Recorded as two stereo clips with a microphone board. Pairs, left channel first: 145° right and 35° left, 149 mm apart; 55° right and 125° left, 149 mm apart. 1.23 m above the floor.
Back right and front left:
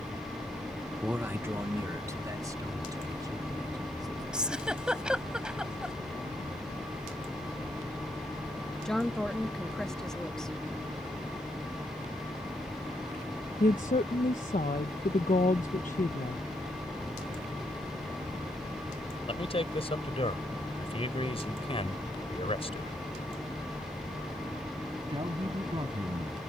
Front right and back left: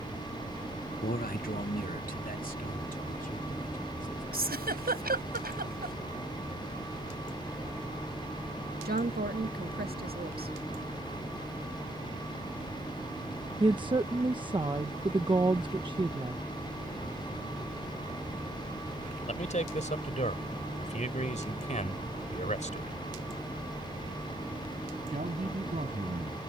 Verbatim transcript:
Or I draw nearer to that skeleton. John Thornton compressed his lips. He had certainly sighed for the gods which he had left. Let me take this up to Durham. If he agrees, you can be arrested. Shall he be brought in?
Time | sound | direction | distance
1.0 | a man speaking | 45° right | ?
4.3 | a giggle | 120° left | ?
8.8 | a woman speaking | 130° left | ?
13.6 | a woman speaking | 175° right | ?
19.3 | a man speaking | 95° right | ?
25.1 | a man speaking | 90° left | ?